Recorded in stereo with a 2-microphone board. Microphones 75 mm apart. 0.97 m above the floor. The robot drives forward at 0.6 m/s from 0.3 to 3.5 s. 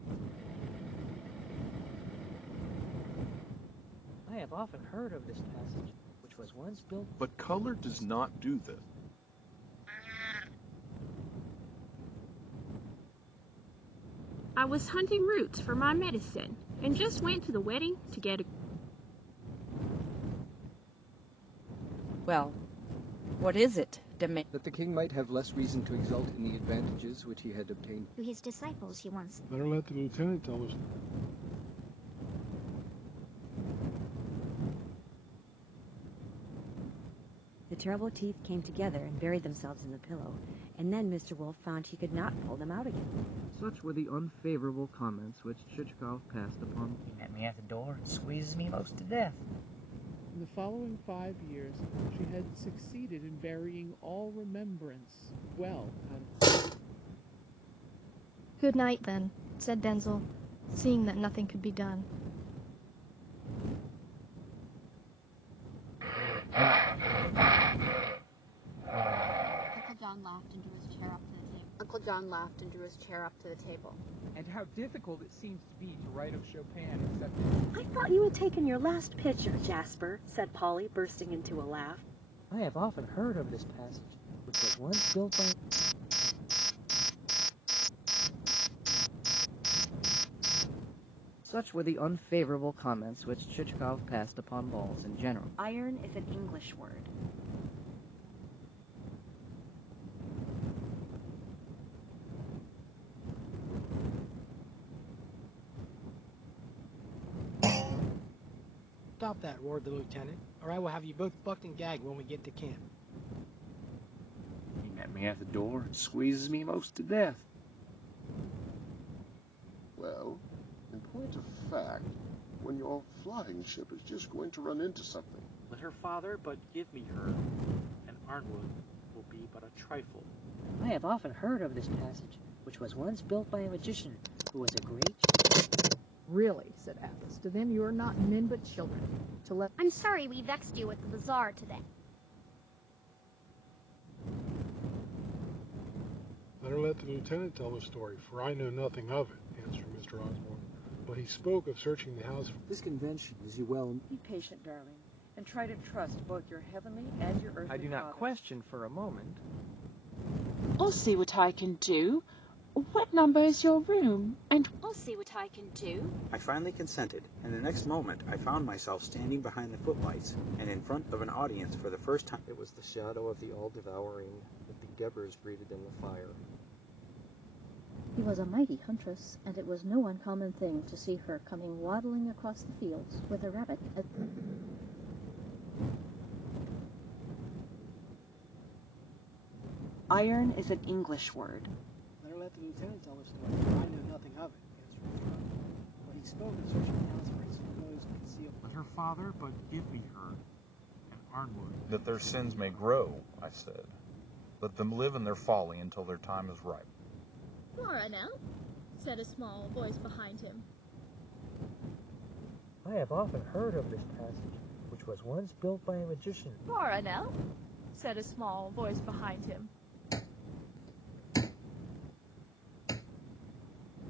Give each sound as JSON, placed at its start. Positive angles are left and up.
{"t": 4.3, "sound": "a man speaking", "side_deg": 15}
{"t": 7.2, "sound": "a man speaking", "side_deg": 25}
{"t": 9.9, "sound": "a cat meowing", "side_deg": -15}
{"t": 14.6, "sound": "a woman speaking", "side_deg": 15}
{"t": 22.3, "sound": "a woman speaking", "side_deg": 0}
{"t": 24.5, "sound": "a man speaking", "side_deg": -50}
{"t": 28.2, "sound": "a woman speaking", "side_deg": 5}
{"t": 29.5, "sound": "a man speaking", "side_deg": 20}
{"t": 37.7, "sound": "a woman speaking", "side_deg": -25}
{"t": 43.5, "sound": "a man speaking", "side_deg": 20}
{"t": 47.1, "sound": "a man speaking", "side_deg": 30}
{"t": 50.3, "sound": "a woman speaking", "side_deg": 10}
{"t": 56.4, "sound": "a door slam", "side_deg": 85}
{"t": 58.6, "sound": "a woman speaking", "side_deg": 15}
{"t": 66.0, "sound": "breathing", "side_deg": -55}
{"t": 69.8, "sound": "a woman speaking", "side_deg": -85}
{"t": 71.8, "sound": "a woman speaking", "side_deg": 55}
{"t": 74.3, "sound": "a woman speaking", "side_deg": 40}
{"t": 77.7, "sound": "a woman speaking", "side_deg": -30}
{"t": 82.5, "sound": "a man speaking", "side_deg": 50}
{"t": 84.5, "sound": "an alarm", "side_deg": -5}
{"t": 91.5, "sound": "a man speaking", "side_deg": 25}
{"t": 95.6, "sound": "a woman speaking", "side_deg": -25}
{"t": 107.6, "sound": "a clunk", "side_deg": -45}
{"t": 109.2, "sound": "a man speaking", "side_deg": 10}
{"t": 114.8, "sound": "a man speaking", "side_deg": 30}
{"t": 120.0, "sound": "a man speaking", "side_deg": 65}
{"t": 125.7, "sound": "a man speaking", "side_deg": 30}
{"t": 130.8, "sound": "a man speaking", "side_deg": 10}
{"t": 134.2, "sound": "tape being pulled", "side_deg": -55}
{"t": 136.3, "sound": "a woman speaking", "side_deg": -45}
{"t": 139.8, "sound": "a woman speaking", "side_deg": -25}
{"t": 146.6, "sound": "a man speaking", "side_deg": 20}
{"t": 152.7, "sound": "a man speaking", "side_deg": -45}
{"t": 154.1, "sound": "a woman speaking", "side_deg": -30}
{"t": 157.7, "sound": "a man speaking", "side_deg": -25}
{"t": 160.8, "sound": "a woman speaking", "side_deg": 85}
{"t": 164.8, "sound": "a woman speaking", "side_deg": 10}
{"t": 166.3, "sound": "a man speaking", "side_deg": 45}
{"t": 172.5, "sound": "a man speaking", "side_deg": 55}
{"t": 178.2, "sound": "a woman speaking", "side_deg": -70}
{"t": 184.1, "sound": "a door slam", "side_deg": -40}
{"t": 190.1, "sound": "a woman speaking", "side_deg": 65}
{"t": 192.2, "sound": "a man speaking", "side_deg": 45}
{"t": 198.6, "sound": "a man speaking", "side_deg": 40}
{"t": 201.9, "sound": "a man speaking", "side_deg": -45}
{"t": 207.8, "sound": "a woman speaking", "side_deg": 85}
{"t": 212.8, "sound": "a man speaking", "side_deg": 35}
{"t": 216.7, "sound": "a woman speaking", "side_deg": -30}
{"t": 220.1, "sound": "an alarm clock", "side_deg": 50}